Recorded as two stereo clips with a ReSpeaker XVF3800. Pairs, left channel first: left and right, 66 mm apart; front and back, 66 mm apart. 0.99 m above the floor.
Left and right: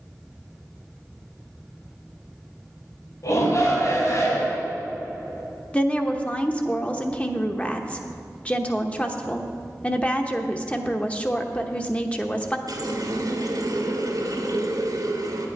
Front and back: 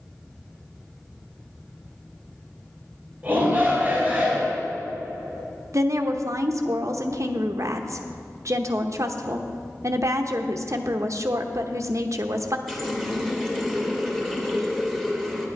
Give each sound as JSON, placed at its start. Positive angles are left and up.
{"t": 3.2, "sound": "a shout", "azimuth_deg": 115, "distance_m": 4.0}
{"t": 5.7, "sound": "a woman speaking", "azimuth_deg": 155, "distance_m": 0.9}
{"t": 12.7, "sound": "a running tap", "azimuth_deg": -85, "distance_m": 1.7}